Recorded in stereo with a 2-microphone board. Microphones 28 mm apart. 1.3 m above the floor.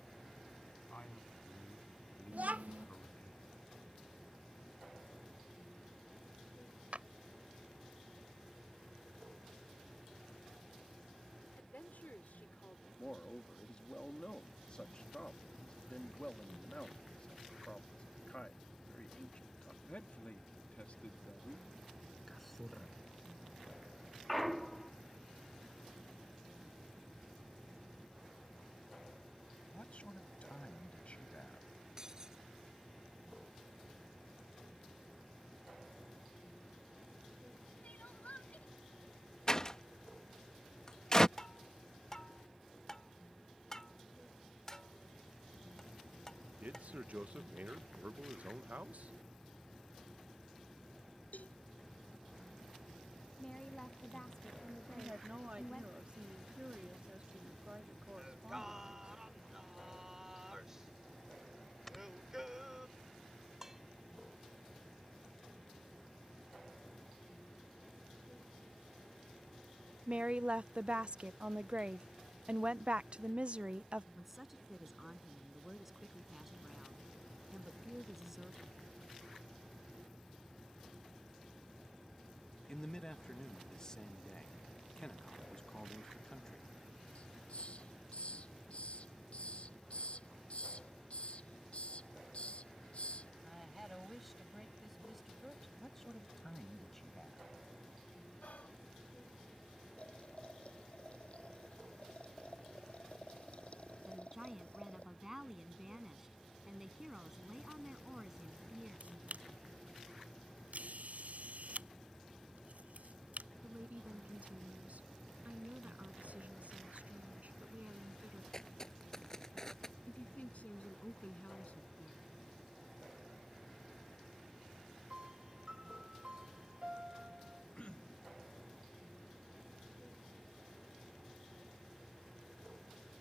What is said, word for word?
Yes. Adventures, she called them. Moreover, it is well known such goblins have been dwelling in the mountains as the problem of Kai, very ancient time. Dreadfully tested, David. Kasura. What sort of time did she have? They don't love me. Did Sir Joseph Maynard burgle his own house? Mary left the basket in the grave. I had no idea of seeming curious as to your private correspondence. Mary left the basket on the grave and went back to the misery of... When such a fit is on him, the word is quickly passed around, and but few of his associates. In the mid-afternoon of this same day, Kennicott was called into the country. I had a wish to break this Mister Burton. What sort of time did she have? The giant ran up a valley and vanished, and the heroes lay on their oars in fear. The lady then continues, I know that our decision sounds strange, but we are embittered. If you think there's an open house up there.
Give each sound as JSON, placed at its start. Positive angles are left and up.
{"t": 0.9, "sound": "a man speaking", "side_deg": 70}
{"t": 2.3, "sound": "a child speaking", "side_deg": -75}
{"t": 6.9, "sound": "a clap", "side_deg": -60}
{"t": 11.6, "sound": "a woman speaking", "side_deg": 90}
{"t": 13.0, "sound": "a man speaking", "side_deg": 35}
{"t": 19.8, "sound": "a man speaking", "side_deg": 65}
{"t": 22.3, "sound": "a man speaking", "side_deg": 5}
{"t": 24.3, "sound": "a clunk", "side_deg": 0}
{"t": 29.7, "sound": "a man speaking", "side_deg": 50}
{"t": 32.0, "sound": "breaking glass", "side_deg": -25}
{"t": 37.8, "sound": "crying", "side_deg": 65}
{"t": 39.5, "sound": "a door slam", "side_deg": 25}
{"t": 41.4, "sound": "tapping", "side_deg": 20}
{"t": 46.6, "sound": "a man speaking", "side_deg": -70}
{"t": 51.3, "sound": "a cowbell", "side_deg": 80}
{"t": 53.4, "sound": "a woman speaking", "side_deg": 30}
{"t": 54.9, "sound": "a woman speaking", "side_deg": -45}
{"t": 58.2, "sound": "singing", "side_deg": -20}
{"t": 61.9, "sound": "snoring", "side_deg": 5}
{"t": 63.6, "sound": "dishes clattering", "side_deg": -20}
{"t": 70.1, "sound": "a woman speaking", "side_deg": -45}
{"t": 74.2, "sound": "a woman speaking", "side_deg": -10}
{"t": 82.7, "sound": "a man speaking", "side_deg": 30}
{"t": 87.2, "sound": "a hiss", "side_deg": 50}
{"t": 93.4, "sound": "a woman speaking", "side_deg": 0}
{"t": 95.8, "sound": "a man speaking", "side_deg": 10}
{"t": 98.4, "sound": "whispering", "side_deg": 90}
{"t": 100.0, "sound": "boiling", "side_deg": 50}
{"t": 104.0, "sound": "a woman speaking", "side_deg": -15}
{"t": 109.0, "sound": "a camera shutter", "side_deg": -70}
{"t": 113.6, "sound": "a woman speaking", "side_deg": -75}
{"t": 118.5, "sound": "footsteps", "side_deg": 20}
{"t": 120.1, "sound": "a woman speaking", "side_deg": 60}
{"t": 125.1, "sound": "a piano", "side_deg": -40}
{"t": 127.8, "sound": "throat clearing", "side_deg": 45}